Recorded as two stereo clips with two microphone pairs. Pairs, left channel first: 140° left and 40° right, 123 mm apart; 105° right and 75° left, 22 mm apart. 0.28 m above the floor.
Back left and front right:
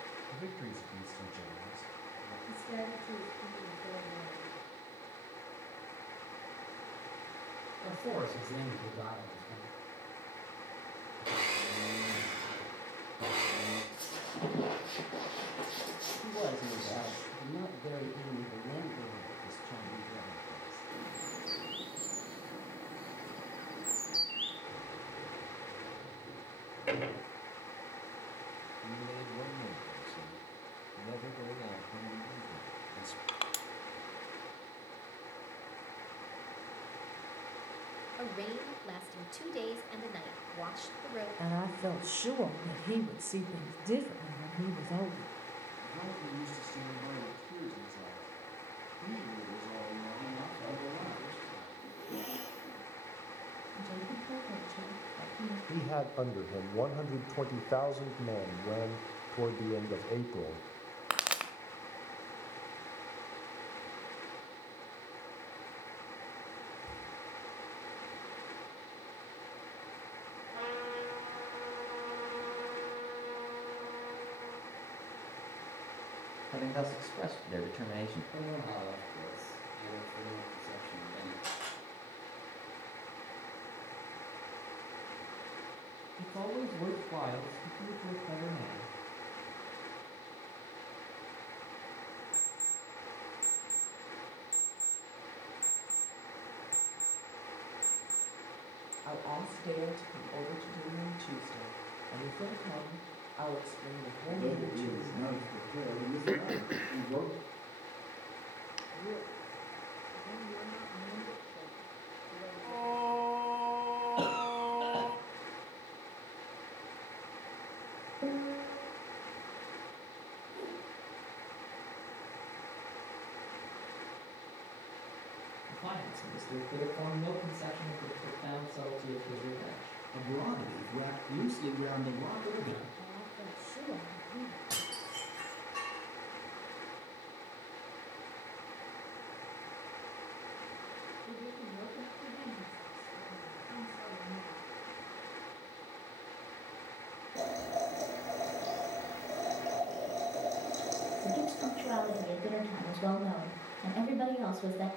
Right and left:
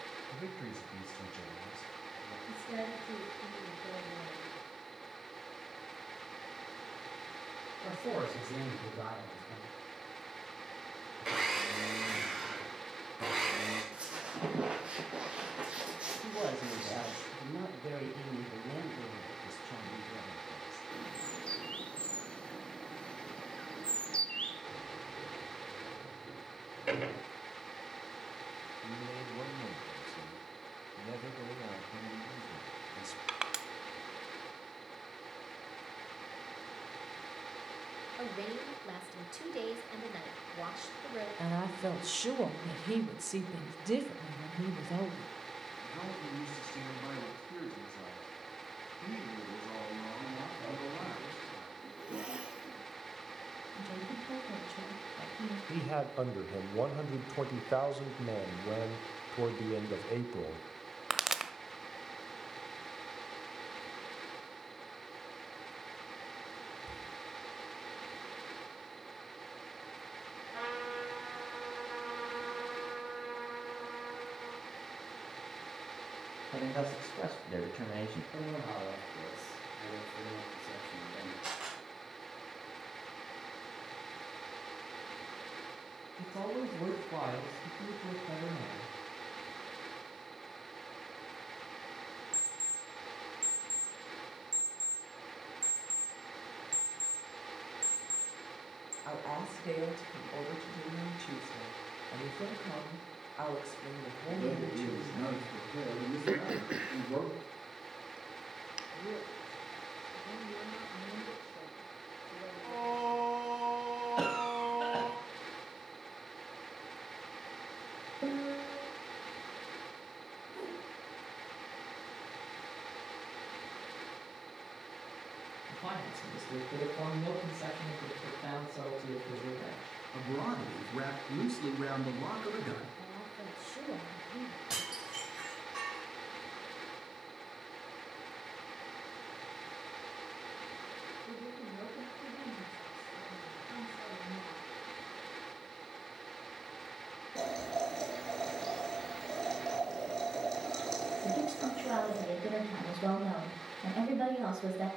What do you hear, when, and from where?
0.3 s a man speaking: 95° right, 1.3 m
2.5 s a woman speaking: 70° left, 5 m
7.8 s a man speaking: 20° left, 5.5 m
11.2 s a blender: 10° left, 6.5 m
13.9 s a squeak: 95° left, 3.5 m
16.2 s a woman speaking: straight behind, 1.3 m
20.9 s a bird: 80° right, 1.1 m
24.6 s a sliding door: 35° left, 8.5 m
28.8 s a man speaking: 145° left, 1.3 m
33.3 s crushing: 120° left, 0.8 m
38.2 s a woman speaking: 50° left, 1.0 m
41.4 s a woman speaking: 20° right, 1.0 m
45.8 s a man speaking: 70° right, 3 m
50.2 s a man speaking: 65° left, 6 m
51.8 s a zipper: 115° left, 1.3 m
53.8 s a woman speaking: 10° left, 1.9 m
55.7 s a man speaking: 155° left, 1.0 m
61.1 s a pop: 30° left, 1.1 m
66.9 s a door slam: 135° left, 4.5 m
70.5 s a trumpet: 10° left, 4 m
76.5 s a man speaking: 130° right, 1.5 m
78.3 s a man speaking: 10° right, 4.5 m
81.4 s a camera shutter: 35° left, 8 m
86.2 s a man speaking: 35° left, 2 m
92.3 s an alarm clock: 145° left, 2.5 m
99.0 s a woman speaking: 50° right, 1.8 m
104.3 s a man speaking: 15° right, 5.5 m
106.3 s throat clearing: 45° left, 0.8 m
108.9 s a woman speaking: 165° right, 1.3 m
112.6 s singing: 35° left, 0.8 m
114.2 s a cough: 20° right, 2.5 m
118.2 s a piano: 5° left, 1.6 m
120.5 s a whoosh: 20° right, 4.5 m
125.7 s a man speaking: 15° left, 6 m
130.1 s a man speaking: 35° right, 2.5 m
133.0 s a woman speaking: 10° left, 1.2 m
134.7 s dishes clattering: 20° left, 8 m
141.2 s a woman speaking: 45° left, 4 m
147.3 s boiling: 40° right, 3.5 m
151.2 s a woman speaking: 40° left, 7.5 m